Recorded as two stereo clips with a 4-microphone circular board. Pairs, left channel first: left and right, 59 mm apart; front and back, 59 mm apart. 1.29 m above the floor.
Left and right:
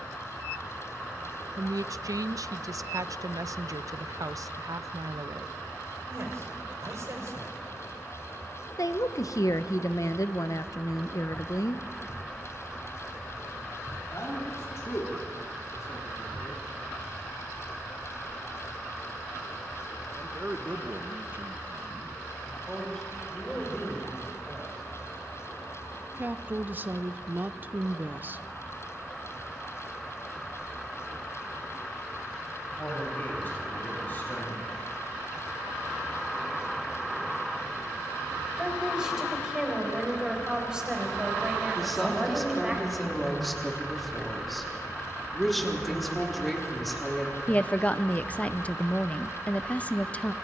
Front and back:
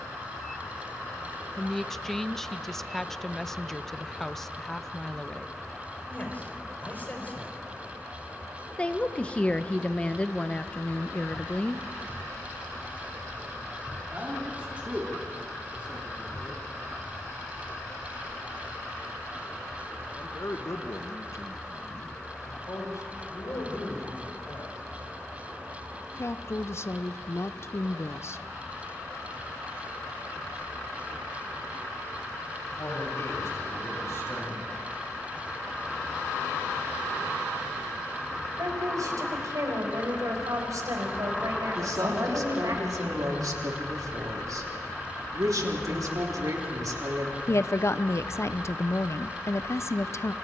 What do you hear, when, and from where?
1.6 s a woman speaking: 85° right, 0.6 m
6.1 s a man speaking: 60° right, 4.5 m
8.8 s a woman speaking: 70° left, 0.9 m
14.1 s a man speaking: 115° left, 3 m
20.2 s a man speaking: 35° right, 1.3 m
22.5 s a man speaking: 10° left, 5 m
26.2 s a woman speaking: 35° right, 0.6 m
32.6 s a man speaking: 35° left, 7 m
38.6 s a woman speaking: 165° right, 5 m
41.8 s a woman speaking: straight behind, 3.5 m
47.5 s a woman speaking: 25° left, 0.6 m